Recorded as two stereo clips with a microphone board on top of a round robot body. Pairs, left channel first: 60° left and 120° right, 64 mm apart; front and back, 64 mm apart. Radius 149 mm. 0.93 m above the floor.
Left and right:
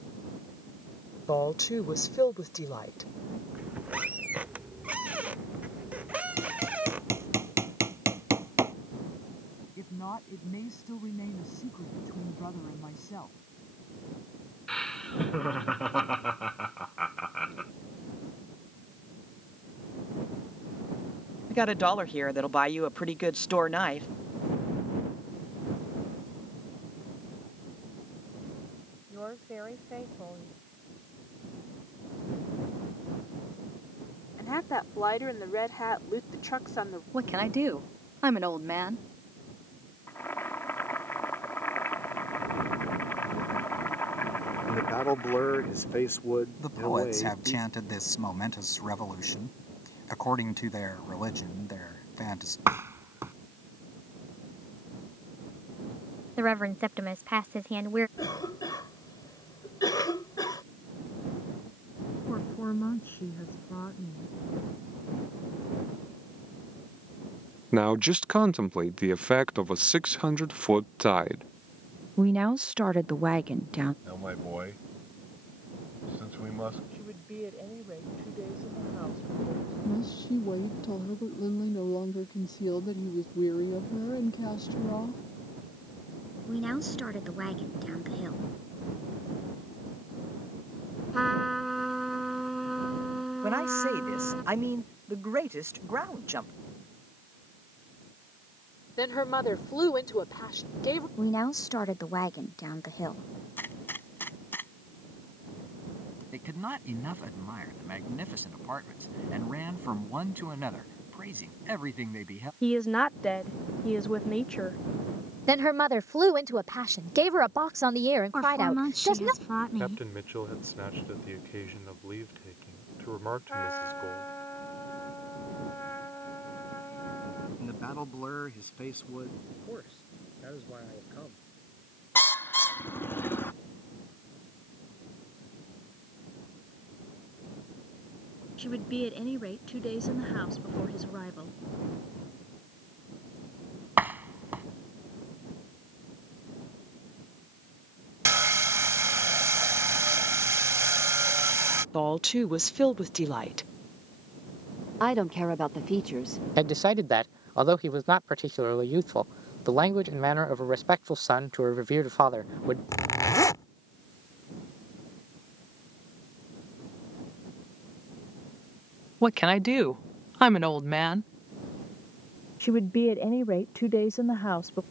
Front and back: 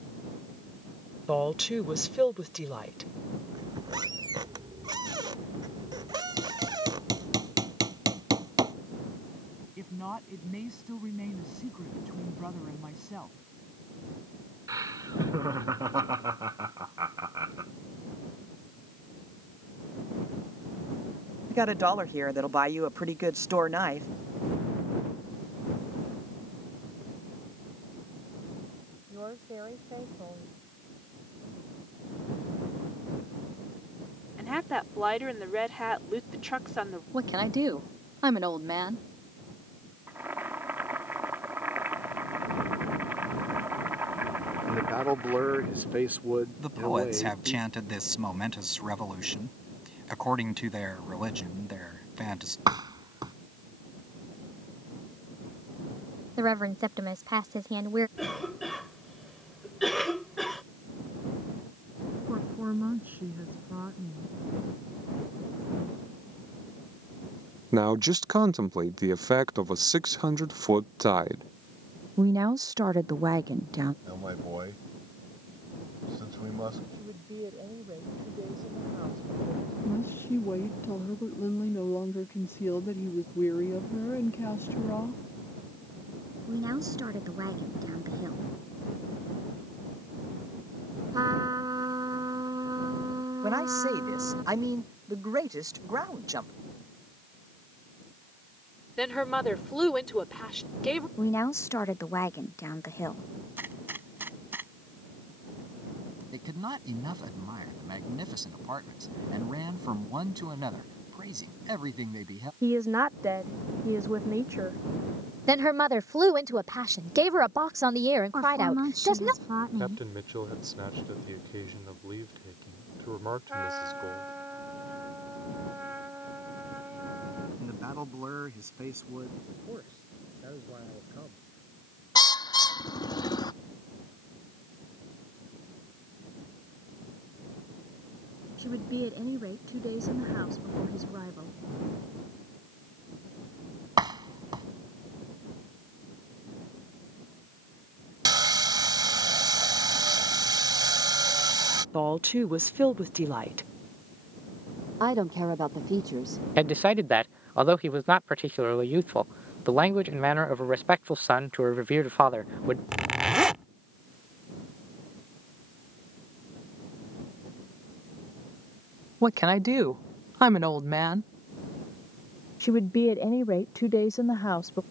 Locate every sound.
1.3 s a woman speaking: 95° left
3.5 s a squeak: 170° left
6.4 s hammering: 170° right
9.8 s a woman speaking: 95° left
14.7 s laughter: 145° left
21.5 s a man speaking: 135° left
29.1 s a woman speaking: 165° left
34.4 s a woman speaking: 95° left
37.1 s a woman speaking: 165° right
40.1 s boiling: 120° left
44.7 s a man speaking: 115° left
46.6 s a man speaking: 100° left
52.7 s a door slam: 170° right
56.4 s a woman speaking: straight behind
58.2 s a cough: 85° left
62.3 s a woman speaking: 115° left
67.7 s a man speaking: 165° left
72.2 s a woman speaking: 165° left
74.0 s a man speaking: 175° left
76.9 s a woman speaking: 165° left
79.8 s a woman speaking: 55° left
86.5 s a woman speaking: 150° left
91.1 s a trumpet: 150° left
93.4 s a man speaking: 165° right
99.0 s a woman speaking: 85° left
101.2 s a woman speaking: 40° left
103.6 s a gunshot: 120° left
106.3 s a man speaking: straight behind
112.6 s a woman speaking: 140° left
115.5 s a woman speaking: 155° right
118.3 s a woman speaking: 150° left
119.8 s a man speaking: 175° right
123.5 s a trumpet: 115° left
127.6 s a man speaking: 130° left
129.7 s a man speaking: 155° left
132.2 s a bird: straight ahead
138.6 s a woman speaking: 145° left
144.0 s a door slam: straight behind
148.2 s sawing: 170° right
151.9 s a woman speaking: 160° left
155.0 s a woman speaking: 160° left
156.6 s a man speaking: 115° right
162.9 s a zipper: 100° left
169.2 s a woman speaking: 160° left
172.6 s a woman speaking: 20° left